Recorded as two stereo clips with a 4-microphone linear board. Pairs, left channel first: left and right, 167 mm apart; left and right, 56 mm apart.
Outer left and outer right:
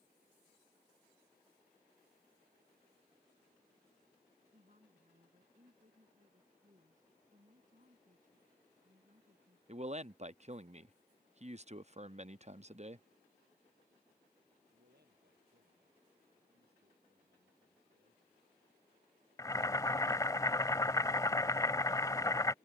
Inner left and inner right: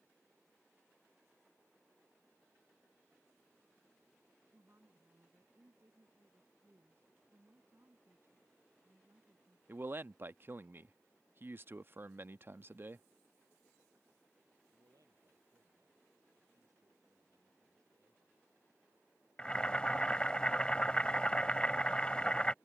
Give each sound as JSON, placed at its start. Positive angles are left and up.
{"t": 4.5, "sound": "a woman speaking", "side_deg": -50}
{"t": 9.7, "sound": "a man speaking", "side_deg": -40}
{"t": 14.7, "sound": "a man speaking", "side_deg": -80}
{"t": 19.4, "sound": "boiling", "side_deg": 20}